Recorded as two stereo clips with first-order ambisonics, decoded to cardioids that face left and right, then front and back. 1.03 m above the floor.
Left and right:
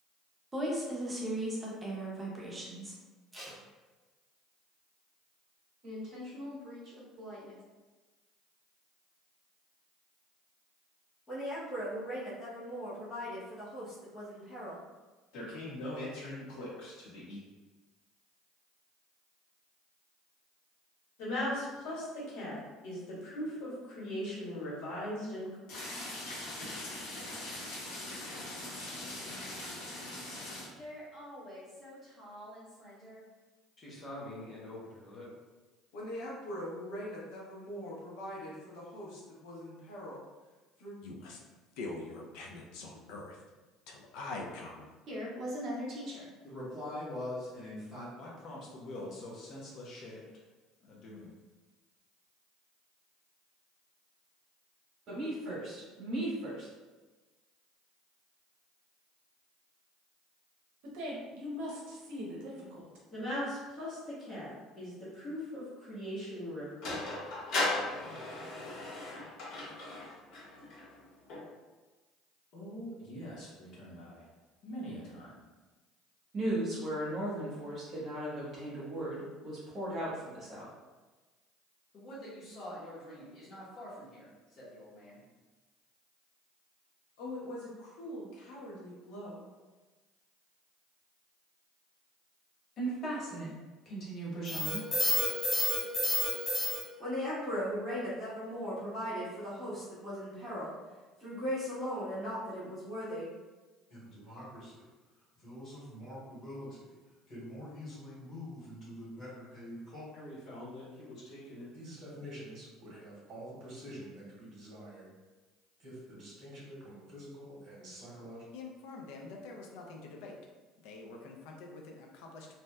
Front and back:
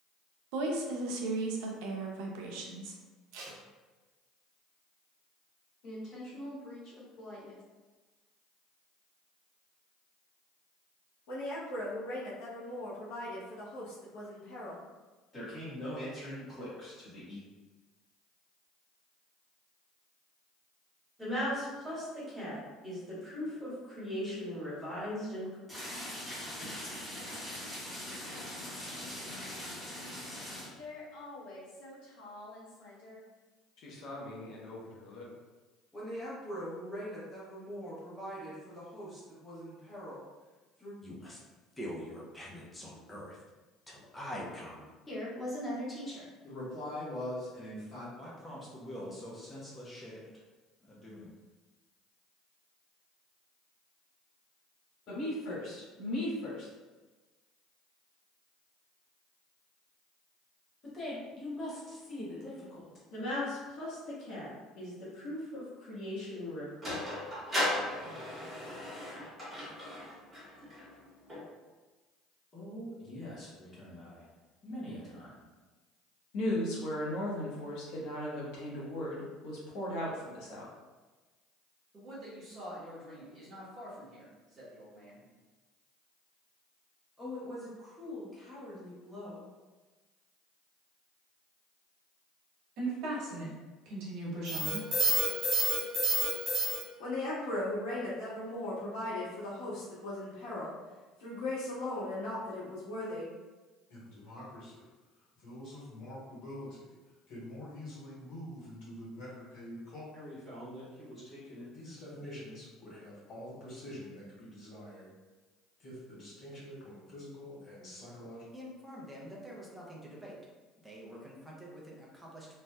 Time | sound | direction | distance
0.5 | a woman speaking | 170° right | 0.6 m
3.3 | tape being pulled | 175° right | 0.6 m
5.8 | a woman speaking | 40° right | 1.6 m
11.3 | a woman speaking | 10° left | 1.0 m
15.3 | a man speaking | 65° left | 1.5 m
21.2 | a woman speaking | 90° left | 1.6 m
25.7 | boiling | 90° left | 1.2 m
30.8 | a woman speaking | 5° left | 1.6 m
33.8 | a man speaking | 30° left | 0.8 m
35.9 | a woman speaking | 90° left | 1.0 m
41.0 | a woman speaking | 85° left | 0.5 m
45.1 | a woman speaking | 65° right | 0.9 m
46.4 | a man speaking | 30° left | 0.8 m
48.2 | a man speaking | 75° left | 0.5 m
55.1 | a woman speaking | 35° right | 1.7 m
60.8 | a woman speaking | 70° right | 0.9 m
63.1 | a woman speaking | 15° left | 1.4 m
66.8 | a sliding door | 100° left | 1.2 m
72.5 | a man speaking | 60° left | 1.2 m
76.3 | a woman speaking | 20° right | 1.0 m
81.9 | a man speaking | 115° left | 0.8 m
87.2 | a woman speaking | 95° left | 1.1 m
92.8 | a woman speaking | 145° left | 1.1 m
94.5 | an alarm | 175° left | 1.3 m
97.0 | a woman speaking | straight ahead | 1.7 m
103.9 | a man speaking | 25° left | 1.7 m
110.1 | a man speaking | 65° left | 1.1 m
111.7 | a man speaking | 45° right | 1.9 m
118.5 | a man speaking | 95° left | 0.5 m